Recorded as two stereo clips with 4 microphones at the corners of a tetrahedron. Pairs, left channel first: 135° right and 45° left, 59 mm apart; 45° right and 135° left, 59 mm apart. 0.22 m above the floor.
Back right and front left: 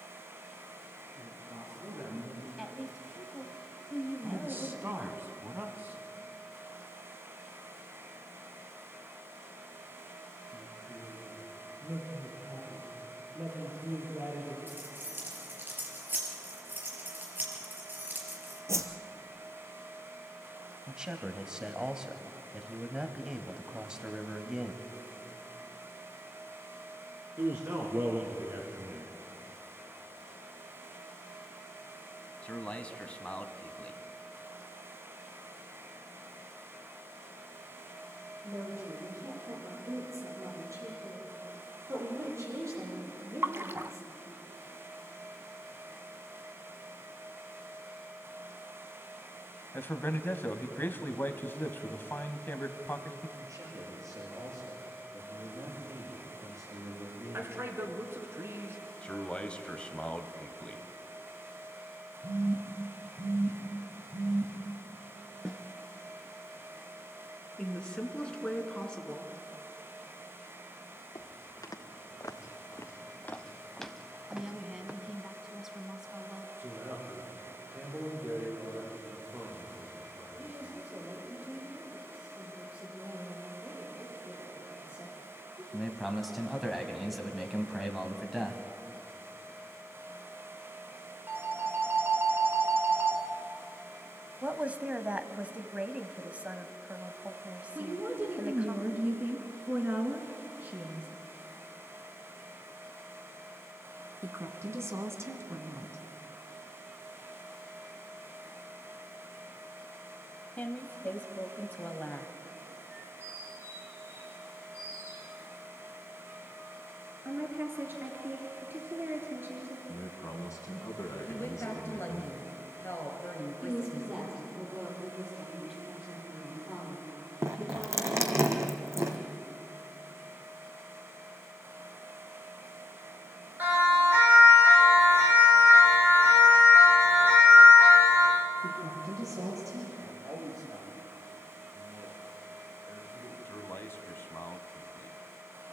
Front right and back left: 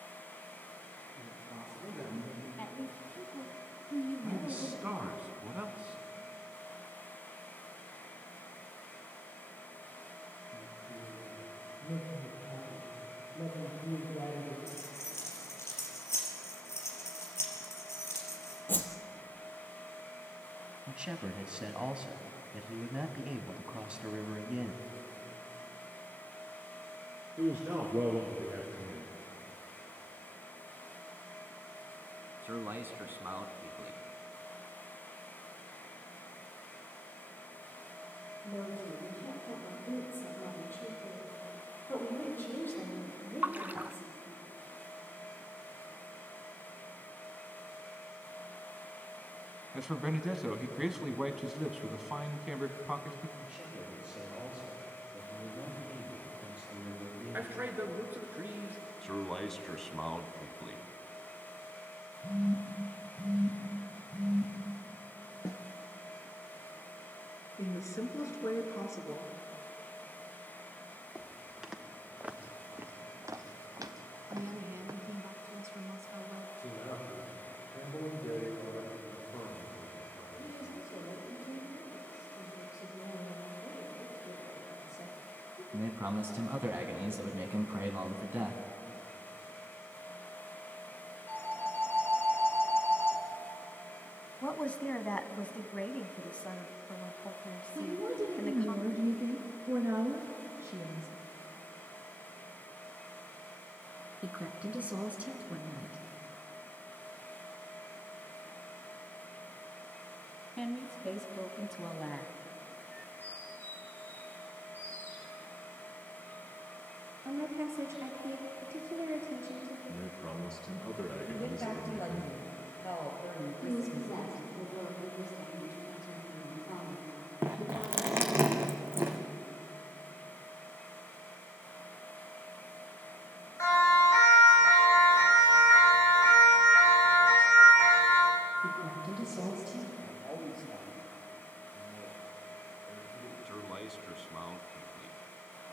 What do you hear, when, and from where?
1.1 s a man speaking: 60° left, 4 m; by 2.5 s 45° left, 3.5 m
2.6 s a woman speaking: 35° right, 1.6 m
4.2 s a man speaking: 85° left, 1.9 m
10.5 s a man speaking: 15° right, 5.5 m
14.7 s keys jangling: 10° right, 4 m
18.7 s a whoosh: 10° left, 1.7 m
20.9 s a man speaking: 95° left, 1.3 m
27.4 s a man speaking: 75° left, 2.5 m
32.4 s a man speaking: 165° left, 1.6 m
38.4 s a woman speaking: 10° left, 8 m
43.4 s a splash: 80° left, 0.8 m
49.7 s a man speaking: 145° right, 1.4 m
53.4 s a man speaking: 65° left, 6.5 m
57.3 s a man speaking: 80° left, 3 m
59.0 s a man speaking: 115° right, 1.5 m
62.2 s a phone buzzing: 45° left, 5 m
65.5 s a snare drum: 55° right, 1.5 m
67.6 s a woman speaking: 60° right, 3 m
71.2 s footsteps: 140° right, 2.5 m; by 75.0 s 110° left, 2 m
74.3 s a woman speaking: 125° left, 2.5 m
76.6 s a man speaking: 10° right, 7 m
80.4 s a woman speaking: 20° right, 7 m
85.7 s a man speaking: 130° left, 1.8 m
91.3 s a phone ringing: straight ahead, 1.9 m
94.4 s a woman speaking: straight ahead, 1.2 m
97.8 s a woman speaking: 95° left, 3 m
104.2 s a woman speaking: 75° left, 2 m
110.6 s a woman speaking: 115° right, 1.2 m
112.9 s a squeak: 10° left, 4 m
117.2 s a woman speaking: 95° left, 3.5 m
119.9 s a man speaking: 120° right, 2.5 m
121.3 s a woman speaking: 90° right, 4 m
123.6 s a woman speaking: 30° right, 8 m
127.4 s dripping: 85° left, 2 m
133.6 s a siren: 10° right, 10 m; by 138.3 s straight ahead, 11.5 m
138.6 s a woman speaking: 55° left, 7 m
140.0 s a man speaking: 35° left, 5 m
143.4 s a man speaking: 145° right, 1.4 m